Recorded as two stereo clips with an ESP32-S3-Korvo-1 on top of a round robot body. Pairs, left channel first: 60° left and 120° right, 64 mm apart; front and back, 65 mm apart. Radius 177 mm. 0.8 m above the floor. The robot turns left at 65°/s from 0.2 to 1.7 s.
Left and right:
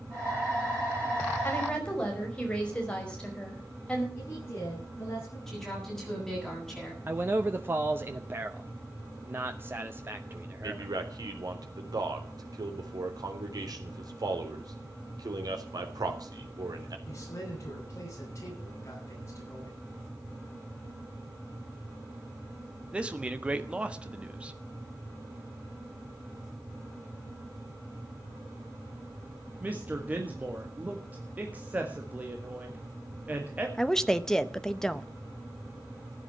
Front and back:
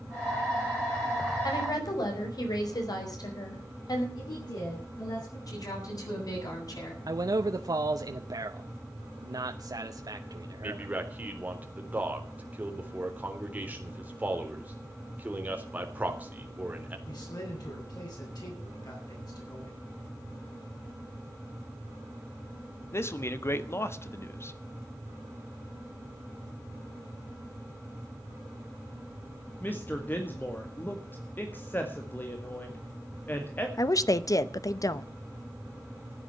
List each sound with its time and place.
1.4 s a woman speaking: straight ahead, 5.5 m; by 4.0 s 15° right, 5.5 m
4.2 s a woman speaking: straight ahead, 9 m
5.5 s a woman speaking: 25° right, 9 m
7.1 s a man speaking: 175° right, 1.1 m
10.6 s a man speaking: 115° right, 3.5 m
17.1 s a man speaking: 15° left, 9.5 m
22.9 s a man speaking: 50° right, 1.4 m
29.6 s a woman speaking: 60° right, 2 m
33.8 s a woman speaking: 25° right, 1.1 m